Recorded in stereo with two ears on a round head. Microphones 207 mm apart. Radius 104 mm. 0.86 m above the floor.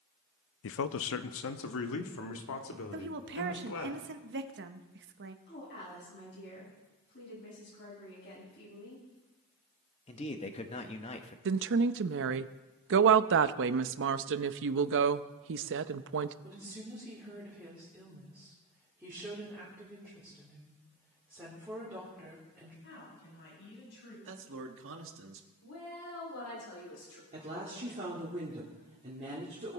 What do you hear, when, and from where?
0.6 s a man speaking: 60° left (ahead or behind), 0.5 m; by 3.9 s 70° left (ahead or behind), 2.5 m
2.9 s a woman speaking: 50° right (ahead or behind), 0.9 m
5.5 s a woman speaking: 50° left (ahead or behind), 8.5 m
10.1 s a man speaking: 25° left (ahead or behind), 1.0 m
11.4 s a woman speaking: 55° right (ahead or behind), 0.5 m
16.4 s a woman speaking: 5° right (ahead or behind), 3 m
22.8 s a woman speaking: 50° left (ahead or behind), 6.5 m
24.3 s a man speaking: 60° right (ahead or behind), 1.2 m
25.6 s a woman speaking: 75° left (ahead or behind), 3 m
27.3 s a woman speaking: 30° right (ahead or behind), 2 m